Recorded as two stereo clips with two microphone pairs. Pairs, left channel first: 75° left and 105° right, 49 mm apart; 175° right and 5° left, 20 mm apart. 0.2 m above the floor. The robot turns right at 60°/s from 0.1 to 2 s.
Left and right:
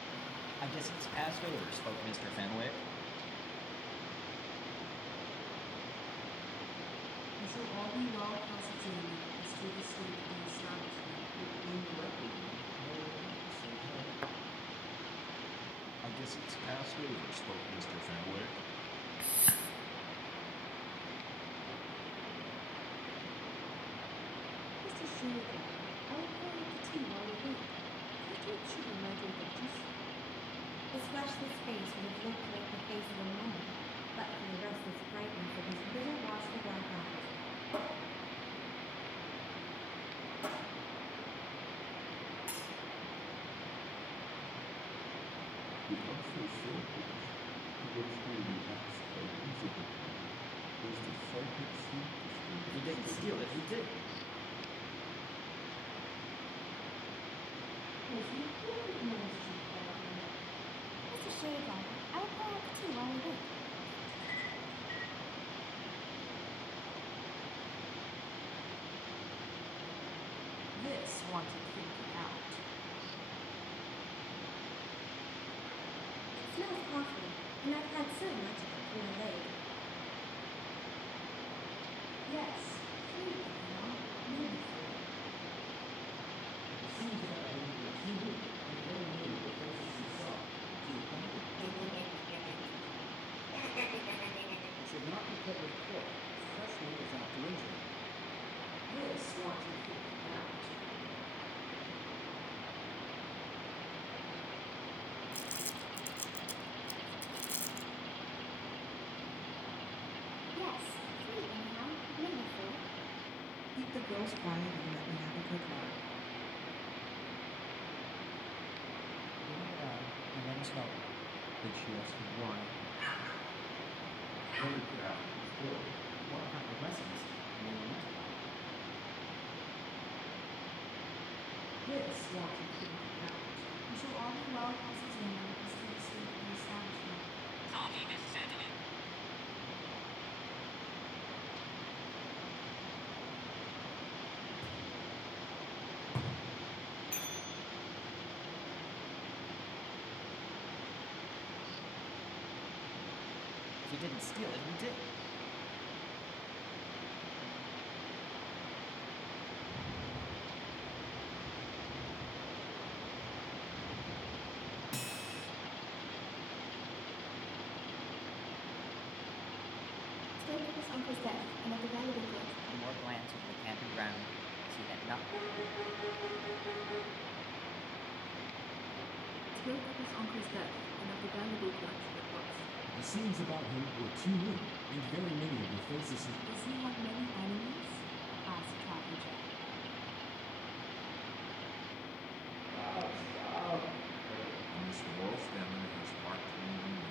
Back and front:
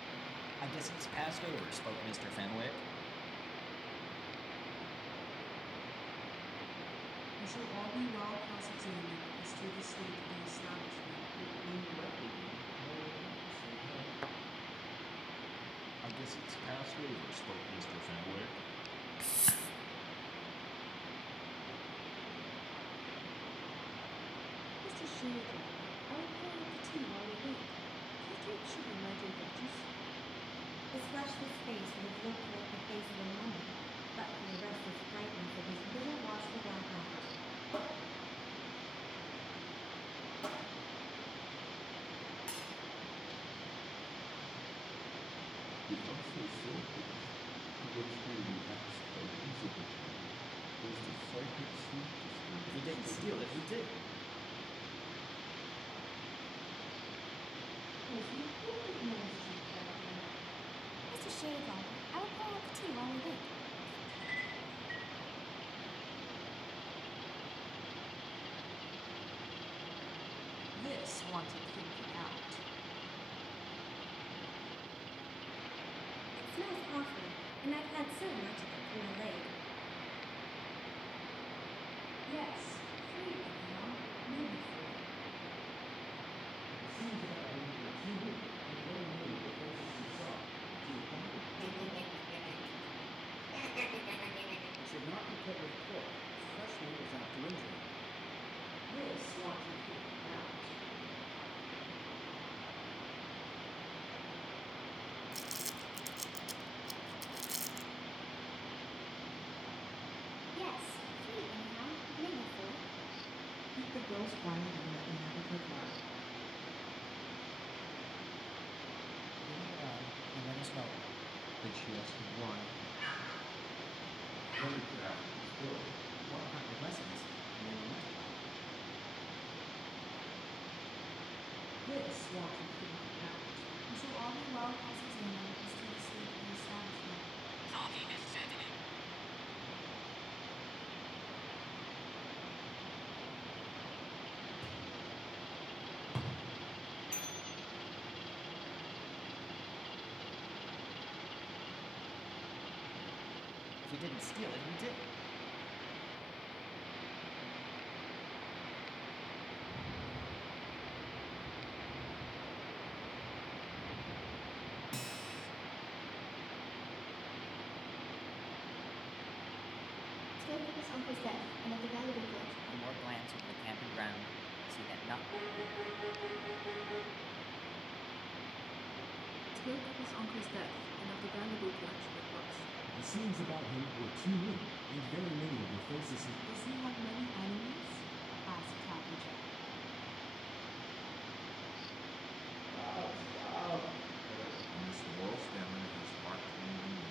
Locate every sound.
0.6 s a man speaking: 20° left, 1.0 m; by 2.9 s 105° left, 1.0 m
7.4 s a woman speaking: 105° left, 1.8 m
11.3 s a man speaking: 155° left, 5.5 m
14.2 s a thud: 50° right, 0.9 m
16.0 s a man speaking: 10° right, 1.0 m
19.2 s a whoosh: 130° right, 1.0 m
24.8 s a woman speaking: 90° right, 3.5 m
30.9 s a woman speaking: 140° left, 4 m
37.7 s a cupboard door: 155° right, 6.5 m
42.5 s breaking glass: 155° right, 6.5 m
45.9 s a man speaking: 90° right, 3.5 m
52.7 s a man speaking: 135° left, 2.5 m
58.1 s a woman speaking: 135° left, 5.5 m
61.1 s a woman speaking: 70° right, 1.4 m
64.1 s a clink: 70° left, 9.5 m
70.8 s a woman speaking: 95° right, 1.7 m
76.4 s a woman speaking: 105° left, 4 m
82.3 s a woman speaking: 115° left, 5 m
86.7 s a man speaking: straight behind, 7.5 m
91.6 s laughter: 110° left, 9 m
94.8 s a man speaking: 110° right, 3 m
98.9 s a woman speaking: 155° left, 6.5 m
105.3 s crumpling: 85° left, 0.6 m
110.5 s a woman speaking: 110° right, 3.5 m
113.8 s a woman speaking: 165° left, 3.5 m
119.5 s a man speaking: 115° left, 1.4 m
121.6 s a man speaking: 140° right, 1.6 m
123.0 s an explosion: 155° left, 4.5 m
124.5 s a man speaking: 115° left, 9.5 m
126.5 s a man speaking: 160° right, 1.8 m
131.8 s a woman speaking: 125° left, 3.5 m
133.9 s a woman speaking: 135° left, 1.4 m
137.7 s whispering: 50° right, 1.1 m
144.6 s a thud: 75° left, 7.5 m
147.1 s a bell: 140° left, 2.5 m
153.8 s a man speaking: 5° left, 1.1 m
159.6 s a rattle: 160° left, 1.3 m
164.9 s a guitar: 165° left, 1.6 m
170.4 s a woman speaking: 140° right, 5.5 m
172.6 s a man speaking: 120° right, 1.0 m
175.3 s a violin: 90° left, 4.5 m
179.6 s a woman speaking: 55° right, 2 m
182.9 s a man speaking: 25° right, 1.4 m
186.4 s a woman speaking: 140° right, 1.6 m
192.7 s a man speaking: straight behind, 4 m
194.7 s a man speaking: 30° right, 2.5 m